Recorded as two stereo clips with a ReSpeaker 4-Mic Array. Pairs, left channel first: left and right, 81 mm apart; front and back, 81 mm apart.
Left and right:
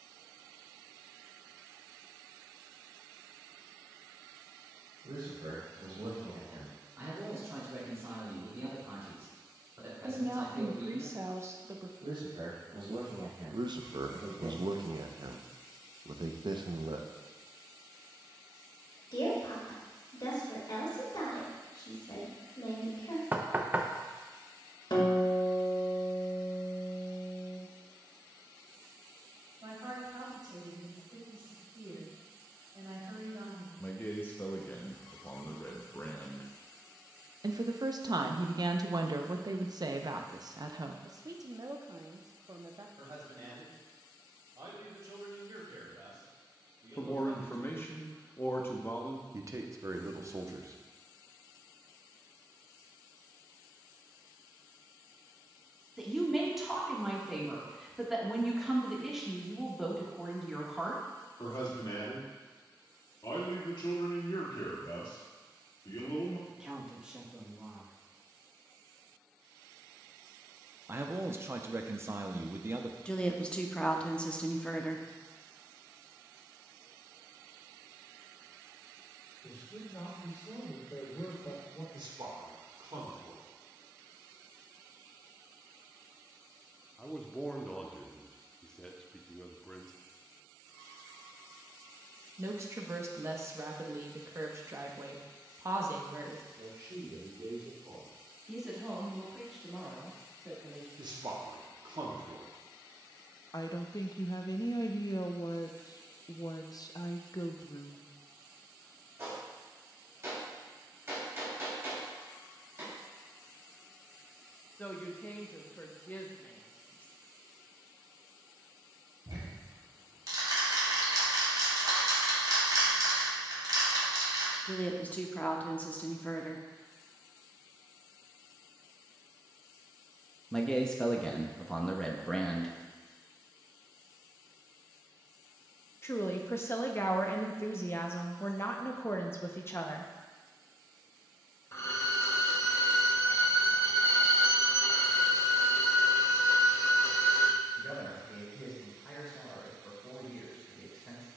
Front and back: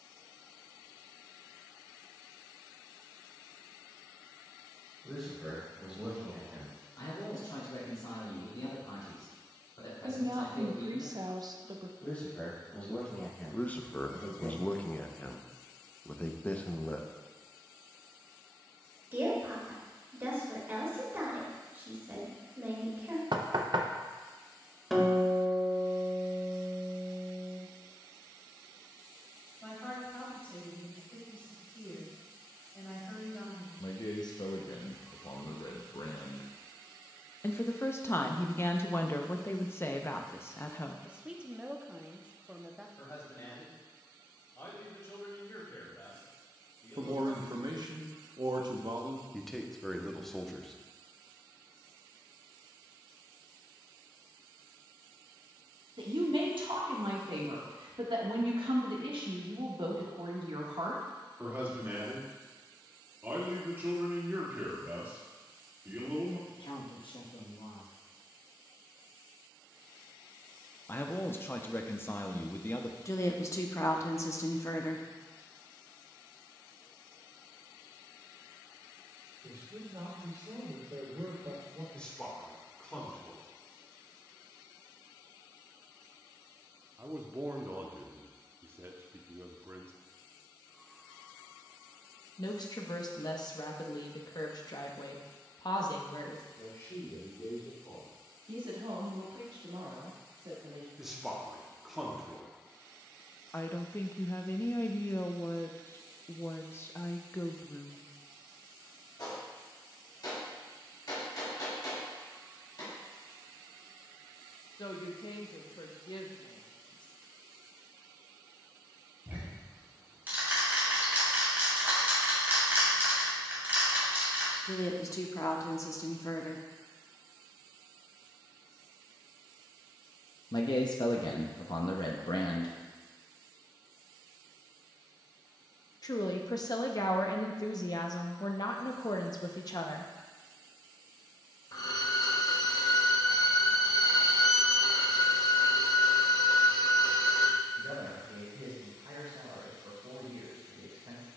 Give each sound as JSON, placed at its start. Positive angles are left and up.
{"t": 5.0, "sound": "a man speaking", "azimuth_deg": -90, "distance_m": 3.0}
{"t": 7.0, "sound": "a man speaking", "azimuth_deg": -35, "distance_m": 2.5}
{"t": 10.0, "sound": "a woman speaking", "azimuth_deg": -145, "distance_m": 0.7}
{"t": 12.0, "sound": "a man speaking", "azimuth_deg": -75, "distance_m": 2.0}
{"t": 13.5, "sound": "a man speaking", "azimuth_deg": -70, "distance_m": 0.6}
{"t": 19.1, "sound": "a woman speaking", "azimuth_deg": 120, "distance_m": 1.9}
{"t": 23.3, "sound": "knocking", "azimuth_deg": -155, "distance_m": 0.5}
{"t": 24.9, "sound": "a guitar", "azimuth_deg": 90, "distance_m": 1.6}
{"t": 29.6, "sound": "a woman speaking", "azimuth_deg": -70, "distance_m": 3.0}
{"t": 33.8, "sound": "a man speaking", "azimuth_deg": 30, "distance_m": 0.6}
{"t": 37.4, "sound": "a woman speaking", "azimuth_deg": -60, "distance_m": 0.6}
{"t": 41.0, "sound": "a woman speaking", "azimuth_deg": -105, "distance_m": 0.7}
{"t": 43.0, "sound": "a man speaking", "azimuth_deg": -55, "distance_m": 2.0}
{"t": 47.0, "sound": "a man speaking", "azimuth_deg": 150, "distance_m": 0.8}
{"t": 49.3, "sound": "a man speaking", "azimuth_deg": -85, "distance_m": 0.6}
{"t": 56.0, "sound": "a woman speaking", "azimuth_deg": -175, "distance_m": 1.4}
{"t": 61.4, "sound": "a man speaking", "azimuth_deg": 115, "distance_m": 1.8}
{"t": 66.5, "sound": "a man speaking", "azimuth_deg": -10, "distance_m": 1.1}
{"t": 70.9, "sound": "a man speaking", "azimuth_deg": -50, "distance_m": 0.6}
{"t": 73.0, "sound": "a woman speaking", "azimuth_deg": 20, "distance_m": 0.6}
{"t": 79.4, "sound": "a man speaking", "azimuth_deg": 145, "distance_m": 3.0}
{"t": 81.9, "sound": "a man speaking", "azimuth_deg": -80, "distance_m": 1.5}
{"t": 87.0, "sound": "a man speaking", "azimuth_deg": 165, "distance_m": 0.6}
{"t": 92.4, "sound": "a woman speaking", "azimuth_deg": -35, "distance_m": 0.9}
{"t": 96.6, "sound": "a man speaking", "azimuth_deg": -50, "distance_m": 2.5}
{"t": 98.5, "sound": "a woman speaking", "azimuth_deg": -175, "distance_m": 1.7}
{"t": 101.0, "sound": "a man speaking", "azimuth_deg": -95, "distance_m": 0.9}
{"t": 103.5, "sound": "a woman speaking", "azimuth_deg": 55, "distance_m": 0.6}
{"t": 109.2, "sound": "a gunshot", "azimuth_deg": -35, "distance_m": 2.5}
{"t": 114.8, "sound": "a woman speaking", "azimuth_deg": 20, "distance_m": 0.9}
{"t": 119.3, "sound": "ticking", "azimuth_deg": -115, "distance_m": 2.5}
{"t": 124.7, "sound": "a woman speaking", "azimuth_deg": 30, "distance_m": 0.7}
{"t": 130.5, "sound": "a man speaking", "azimuth_deg": 10, "distance_m": 0.5}
{"t": 136.0, "sound": "a woman speaking", "azimuth_deg": 35, "distance_m": 0.6}
{"t": 141.7, "sound": "a violin", "azimuth_deg": 35, "distance_m": 0.7}
{"t": 147.8, "sound": "a man speaking", "azimuth_deg": 170, "distance_m": 2.5}